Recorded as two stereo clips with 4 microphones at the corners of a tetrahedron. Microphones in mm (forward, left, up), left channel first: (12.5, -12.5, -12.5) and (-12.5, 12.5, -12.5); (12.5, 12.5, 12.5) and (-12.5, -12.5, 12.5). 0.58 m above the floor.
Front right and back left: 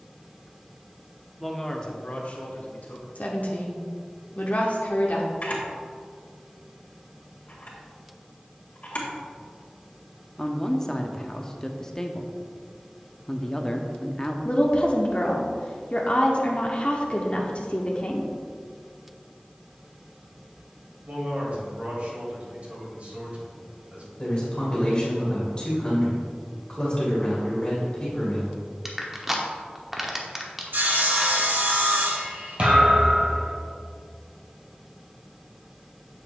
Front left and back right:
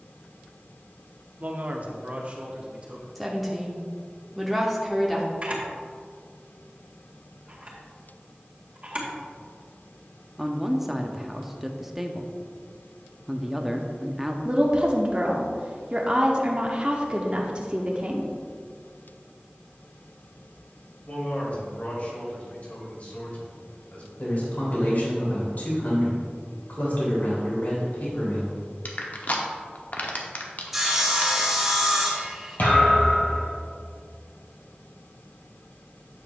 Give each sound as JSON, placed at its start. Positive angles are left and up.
{"t": 1.4, "sound": "a man speaking", "azimuth_deg": -140, "distance_m": 0.8}
{"t": 3.1, "sound": "a woman speaking", "azimuth_deg": -45, "distance_m": 1.0}
{"t": 5.4, "sound": "a camera shutter", "azimuth_deg": -85, "distance_m": 2.0}
{"t": 10.4, "sound": "a man speaking", "azimuth_deg": -70, "distance_m": 0.6}
{"t": 14.4, "sound": "a woman speaking", "azimuth_deg": -85, "distance_m": 0.9}
{"t": 21.1, "sound": "a man speaking", "azimuth_deg": 90, "distance_m": 2.5}
{"t": 24.2, "sound": "a man speaking", "azimuth_deg": 15, "distance_m": 2.5}
{"t": 28.9, "sound": "crushing", "azimuth_deg": 55, "distance_m": 1.0}
{"t": 30.7, "sound": "sawing", "azimuth_deg": 145, "distance_m": 1.4}
{"t": 32.6, "sound": "a thud", "azimuth_deg": 80, "distance_m": 2.5}